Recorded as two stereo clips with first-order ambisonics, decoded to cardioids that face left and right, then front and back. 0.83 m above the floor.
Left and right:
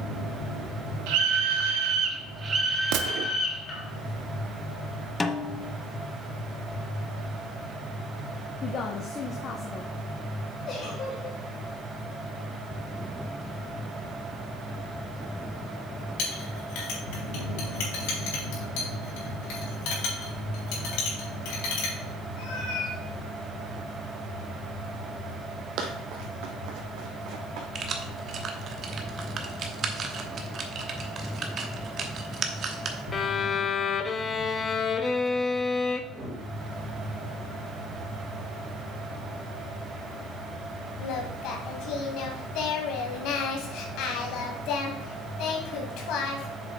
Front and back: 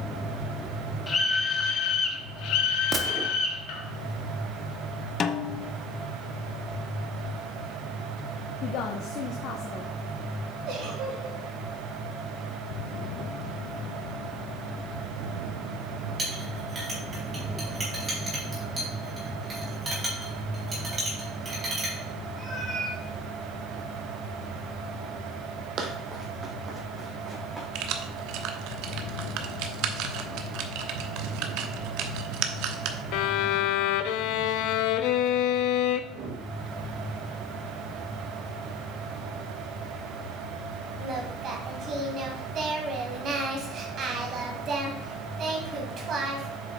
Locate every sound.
1.1 s a scream: 75° right, 1.6 m; by 3.8 s 25° left, 1.5 m
2.9 s a gunshot: 115° right, 0.7 m
5.2 s a snare drum: 25° left, 0.6 m
8.6 s a woman speaking: 30° left, 0.9 m
10.7 s a giggle: 150° left, 4.5 m
16.2 s a clink: 105° left, 3.5 m
22.4 s a cat meowing: 80° left, 2.0 m
25.8 s running footsteps: 130° right, 1.6 m; by 27.6 s 95° right, 3 m
27.8 s keys jangling: 150° right, 0.9 m
33.1 s a violin: 20° left, 0.6 m
36.1 s a whoosh: 170° right, 3 m
41.0 s singing: 125° left, 1.6 m